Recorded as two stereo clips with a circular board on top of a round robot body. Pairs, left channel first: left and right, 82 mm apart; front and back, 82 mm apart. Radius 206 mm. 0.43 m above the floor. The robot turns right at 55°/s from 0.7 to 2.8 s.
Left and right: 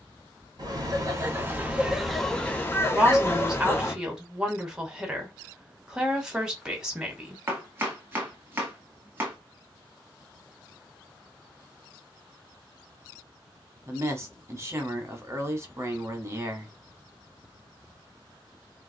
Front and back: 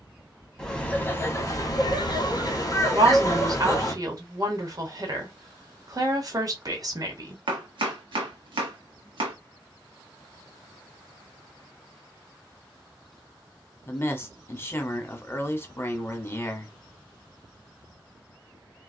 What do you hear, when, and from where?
0.6 s laughter: 75° right, 1.6 m; by 4.0 s 40° left, 1.6 m
3.0 s a woman speaking: 170° right, 1.6 m
7.5 s chopping: 155° right, 0.6 m
13.9 s a man speaking: 50° right, 1.4 m